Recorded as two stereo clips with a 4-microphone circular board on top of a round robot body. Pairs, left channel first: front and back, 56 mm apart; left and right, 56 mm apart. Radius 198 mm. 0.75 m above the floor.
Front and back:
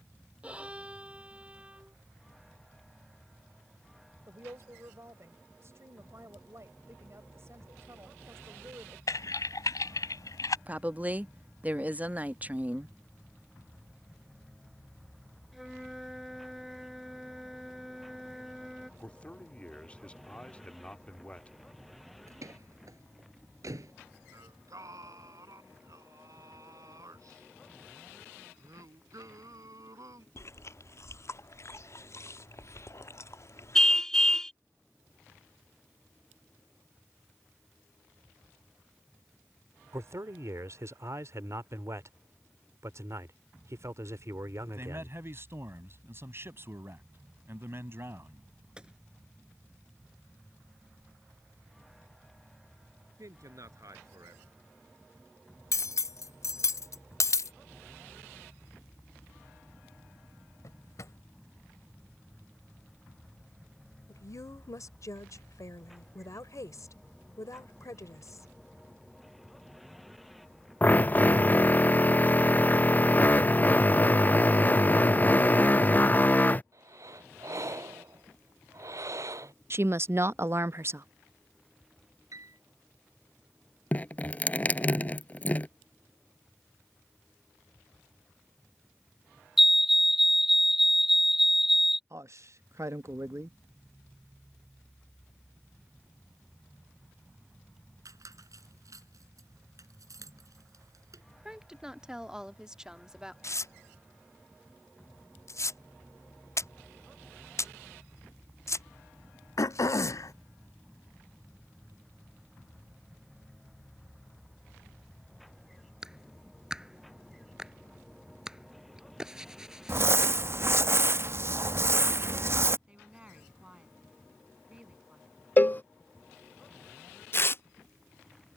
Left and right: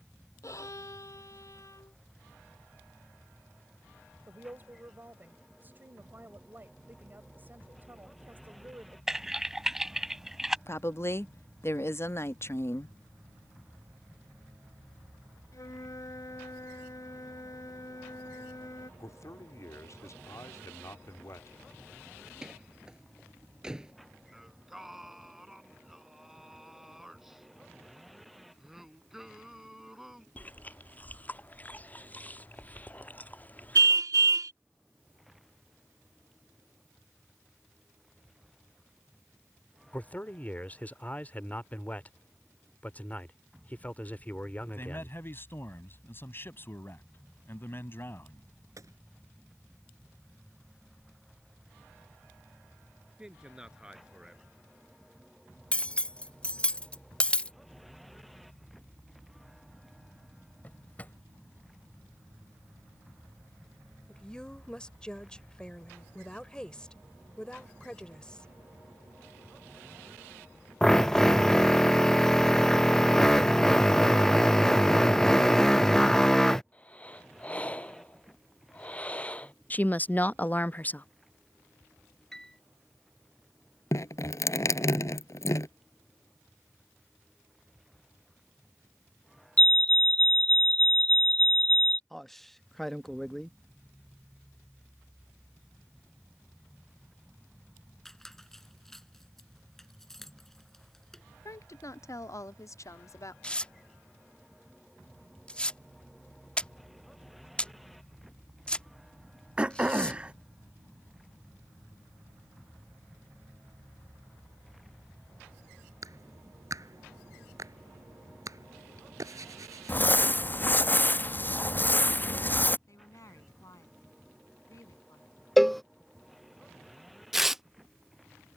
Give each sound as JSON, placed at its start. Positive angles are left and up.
{"t": 0.4, "sound": "a violin", "azimuth_deg": 115}
{"t": 4.3, "sound": "a woman speaking", "azimuth_deg": -145}
{"t": 9.1, "sound": "typing on a keyboard", "azimuth_deg": -10}
{"t": 10.7, "sound": "a woman speaking", "azimuth_deg": 120}
{"t": 15.5, "sound": "a flute", "azimuth_deg": 95}
{"t": 19.0, "sound": "a man speaking", "azimuth_deg": 65}
{"t": 22.3, "sound": "a door slam", "azimuth_deg": -165}
{"t": 24.3, "sound": "singing", "azimuth_deg": -175}
{"t": 30.4, "sound": "chewing", "azimuth_deg": 30}
{"t": 33.8, "sound": "a car horn", "azimuth_deg": -80}
{"t": 39.9, "sound": "a man speaking", "azimuth_deg": 150}
{"t": 44.7, "sound": "a man speaking", "azimuth_deg": 135}
{"t": 48.8, "sound": "a gunshot", "azimuth_deg": -105}
{"t": 53.2, "sound": "a man speaking", "azimuth_deg": -165}
{"t": 55.7, "sound": "cutlery clinking", "azimuth_deg": 20}
{"t": 60.6, "sound": "a drawer", "azimuth_deg": 25}
{"t": 64.1, "sound": "a woman speaking", "azimuth_deg": 15}
{"t": 70.8, "sound": "a drill", "azimuth_deg": 15}
{"t": 76.7, "sound": "breathing", "azimuth_deg": 155}
{"t": 79.7, "sound": "a woman speaking", "azimuth_deg": 145}
{"t": 82.3, "sound": "a piano", "azimuth_deg": 170}
{"t": 83.9, "sound": "dripping", "azimuth_deg": 60}
{"t": 89.6, "sound": "a fire alarm", "azimuth_deg": 105}
{"t": 92.1, "sound": "a man speaking", "azimuth_deg": 175}
{"t": 98.0, "sound": "a squeak", "azimuth_deg": 175}
{"t": 101.5, "sound": "a woman speaking", "azimuth_deg": 100}
{"t": 103.4, "sound": "tearing paper", "azimuth_deg": 20}
{"t": 109.6, "sound": "throat clearing", "azimuth_deg": -20}
{"t": 116.0, "sound": "a clap", "azimuth_deg": -100}
{"t": 119.9, "sound": "crumpling", "azimuth_deg": 140}
{"t": 122.9, "sound": "a woman speaking", "azimuth_deg": 110}
{"t": 125.6, "sound": "a cowbell", "azimuth_deg": 5}
{"t": 127.3, "sound": "tearing paper", "azimuth_deg": -10}